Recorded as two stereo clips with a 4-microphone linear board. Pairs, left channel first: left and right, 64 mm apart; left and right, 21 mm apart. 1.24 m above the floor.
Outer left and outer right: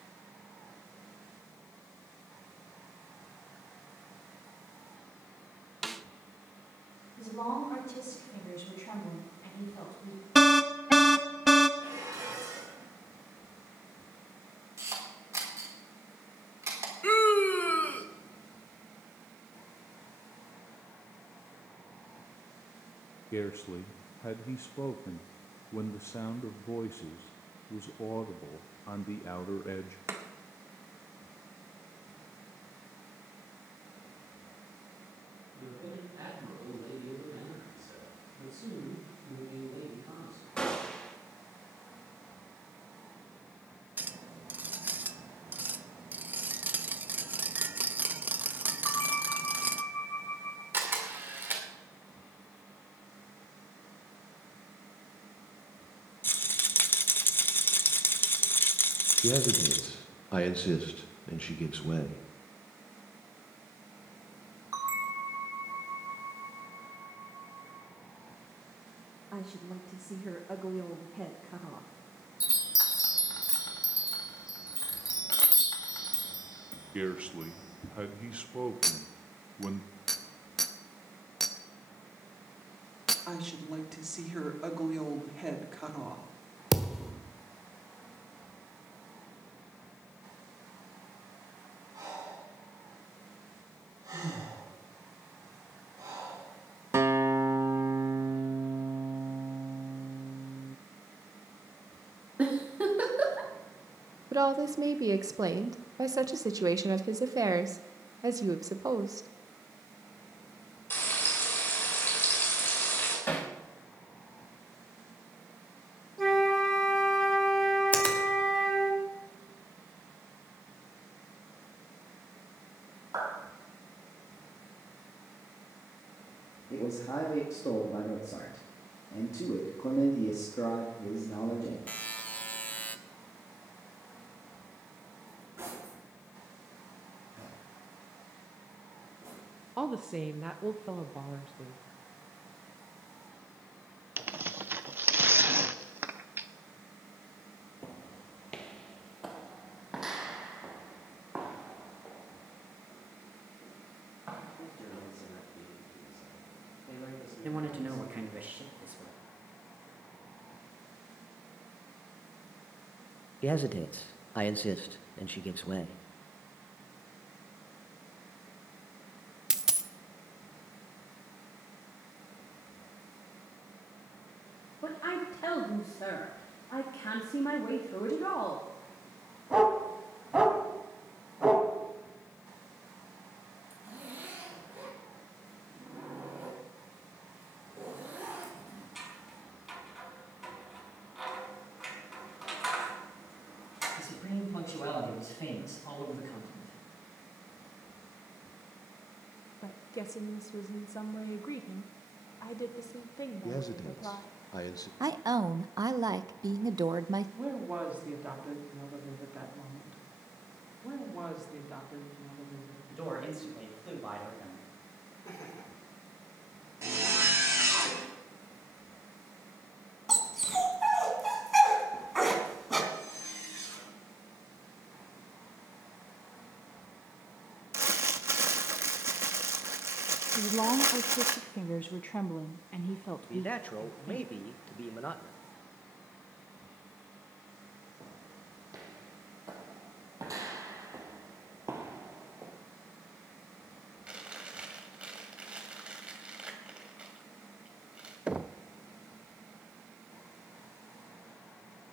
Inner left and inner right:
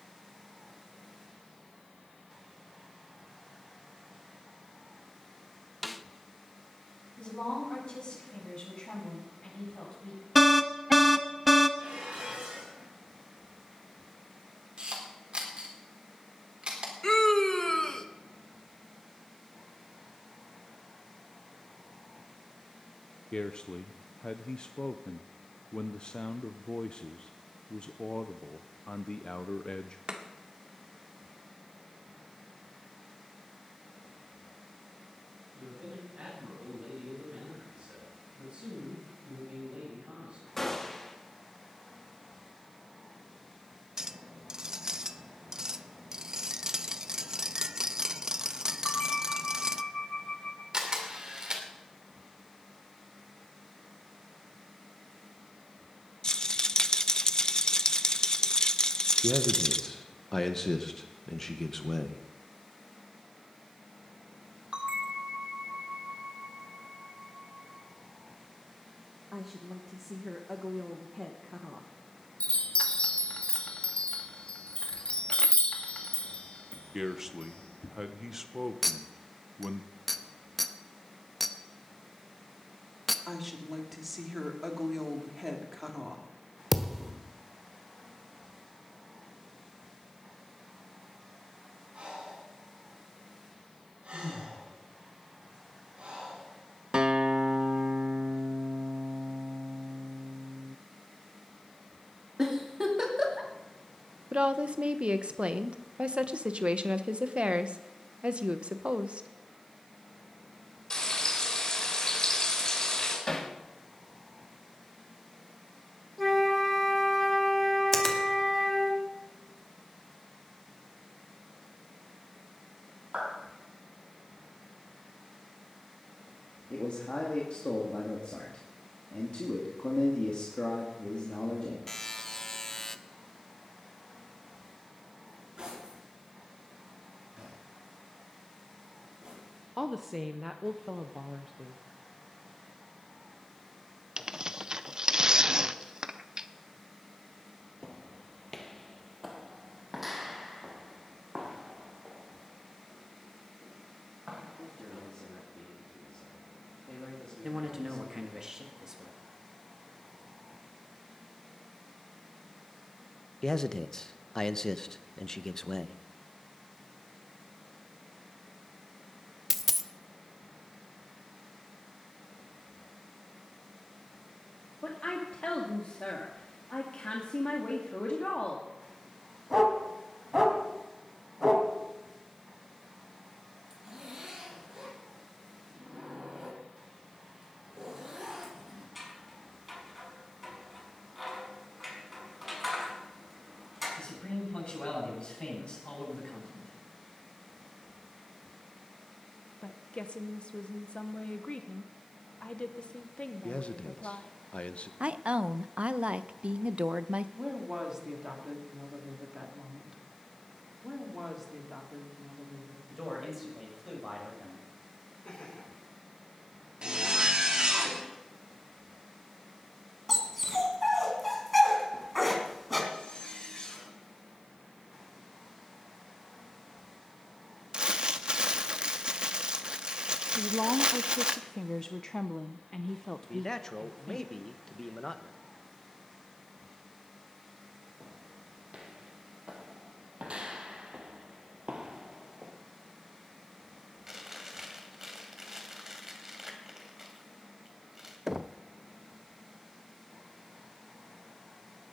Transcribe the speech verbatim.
His long, artistic fingers were trembling, and he felt weak. Scarcely had he spoken when the sound of voices was audible on the outer edge. Lieutenant Admiral Lady of the Manor, he said, but soon you will be Lady Coniston. She hesitates. I insist, and she gives way. I should like to see her ugly old head cut off. Scarcely had he spoken when... I should like to see her ugly old head cut off. But all this may be explained by such a situation of his affairs as you have supposed. It was highly extolled by Mozart, and to it Clementi ascribed his knowledge and all the same, that old fellow bothers me. They wanted to know what kind of a ship this was. He hesitates. I insist, and she gives way. But I tell you, sir, I can't see my way through it at all. The supreme punctuality was famous all over the continent. But guessing this was in some way a greeting, I did the same thing. Yes, it is. I, I own I like being adored. My Where was the adopted relative at that moment? Where was the adopted relative? The door instantly flew wide open. His long, artistic fingers were trembling, and he felt weak. Be natural, maybe, to be monotonous.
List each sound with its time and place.
5.8 s a snare drum: 5° left (ahead or behind), 0.6 m
7.2 s a woman speaking: 55° left (ahead or behind), 6 m
10.3 s an alarm: centre (ahead or behind), 0.8 m
11.8 s dishes clattering: 80° right, 8 m
14.8 s a camera shutter: 55° right (ahead or behind), 4 m
17.0 s a scream: 25° left (ahead or behind), 1.5 m
23.3 s a man speaking: 45° left (ahead or behind), 0.6 m
30.1 s chopping: 50° right (ahead or behind), 1.9 m
35.5 s a man speaking: 80° right, 7 m
40.6 s a gunshot: 15° left (ahead or behind), 2 m
44.0 s a clink: 25° right (ahead or behind), 0.5 m
48.9 s a bell: 50° left (ahead or behind), 1.4 m
50.7 s a camera shutter: 35° right (ahead or behind), 2.5 m
56.2 s a rattle: 35° left (ahead or behind), 0.5 m
59.2 s a man speaking: 20° left (ahead or behind), 1.0 m
64.7 s a bell: 55° right (ahead or behind), 1.7 m
69.3 s a woman speaking: 5° right (ahead or behind), 1.2 m
72.4 s a chime: 65° left (ahead or behind), 1.6 m
76.9 s a man speaking: 20° right (ahead or behind), 1.1 m
78.8 s a clink: 5° left (ahead or behind), 0.9 m
83.3 s a woman speaking: 5° right (ahead or behind), 2.5 m
86.7 s a thud: 5° right (ahead or behind), 1.0 m
91.9 s breathing: 85° right, 9.5 m
96.9 s a guitar: 45° right (ahead or behind), 0.6 m
102.4 s a giggle: 25° right (ahead or behind), 3 m
104.3 s a woman speaking: 70° right (ahead or behind), 1.0 m
110.9 s frying: 35° left (ahead or behind), 5 m
113.3 s hammering: 35° left (ahead or behind), 2 m
116.2 s a flute: 5° left (ahead or behind), 2.5 m
117.9 s a finger snap: 25° left (ahead or behind), 2.5 m
123.1 s a clap: 80° right, 8.5 m
126.7 s a man speaking: 60° left (ahead or behind), 2 m
131.9 s a buzzer: 30° left (ahead or behind), 0.8 m
135.3 s cutlery clinking: 45° right (ahead or behind), 9.5 m
139.8 s a woman speaking: 10° right (ahead or behind), 0.7 m
144.2 s tearing paper: 40° right (ahead or behind), 0.6 m
147.8 s footsteps: 35° left (ahead or behind), 1.4 m; by 155.0 s 25° right (ahead or behind), 7 m
154.6 s a man speaking: 55° left (ahead or behind), 3 m
157.4 s a man speaking: 30° right (ahead or behind), 1.7 m
163.4 s a man speaking: 25° left (ahead or behind), 0.7 m
169.5 s a dropped coin: 5° right (ahead or behind), 0.7 m
174.8 s a woman speaking: 65° left (ahead or behind), 1.7 m
179.5 s a dog barking: 15° right (ahead or behind), 3 m
183.7 s a zipper: 30° right (ahead or behind), 7.5 m
188.9 s scissors: 5° right (ahead or behind), 6 m
194.0 s a man speaking: 60° left (ahead or behind), 8.5 m
199.6 s a woman speaking: 60° left (ahead or behind), 1.0 m
203.4 s a man speaking: 75° left (ahead or behind), 0.8 m
205.0 s a woman speaking: 80° right, 0.6 m
207.4 s a woman speaking: 25° right (ahead or behind), 2.5 m
210.8 s a woman speaking: centre (ahead or behind), 3 m
212.9 s a man speaking: 10° right (ahead or behind), 5 m
215.2 s laughter: 65° left (ahead or behind), 6 m
216.8 s a zipper: 50° right (ahead or behind), 3 m
220.1 s a dog barking: 5° left (ahead or behind), 3 m
222.9 s a zipper: 55° left (ahead or behind), 9 m
227.7 s crumpling: 45° right (ahead or behind), 0.8 m
230.4 s a woman speaking: 25° left (ahead or behind), 0.5 m
233.2 s a man speaking: 25° left (ahead or behind), 1.1 m
238.0 s footsteps: 70° right (ahead or behind), 3.5 m; by 242.5 s 35° right (ahead or behind), 1.7 m
244.1 s chewing: 20° right (ahead or behind), 2 m
248.3 s knocking: 15° right (ahead or behind), 0.5 m